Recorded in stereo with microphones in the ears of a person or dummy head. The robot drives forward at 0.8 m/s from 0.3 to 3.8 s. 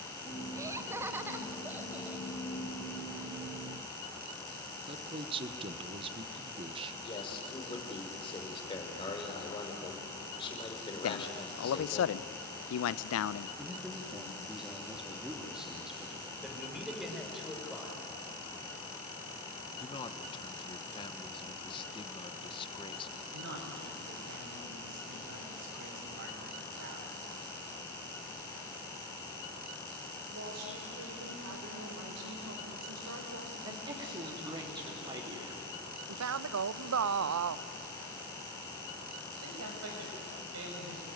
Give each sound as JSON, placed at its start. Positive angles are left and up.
{"t": 0.5, "sound": "laughter", "side_deg": -15, "distance_m": 0.9}
{"t": 4.9, "sound": "a man speaking", "side_deg": -30, "distance_m": 1.0}
{"t": 7.0, "sound": "a man speaking", "side_deg": 25, "distance_m": 4.5}
{"t": 11.0, "sound": "a man speaking", "side_deg": 85, "distance_m": 0.6}
{"t": 13.6, "sound": "a man speaking", "side_deg": -5, "distance_m": 2.5}
{"t": 16.4, "sound": "a man speaking", "side_deg": -5, "distance_m": 5.0}
{"t": 19.8, "sound": "a man speaking", "side_deg": 25, "distance_m": 1.3}
{"t": 23.3, "sound": "a man speaking", "side_deg": -65, "distance_m": 6.5}
{"t": 30.3, "sound": "a woman speaking", "side_deg": -80, "distance_m": 5.0}
{"t": 33.6, "sound": "a woman speaking", "side_deg": -20, "distance_m": 3.0}
{"t": 36.1, "sound": "a man speaking", "side_deg": -80, "distance_m": 0.7}
{"t": 39.4, "sound": "a man speaking", "side_deg": -85, "distance_m": 6.0}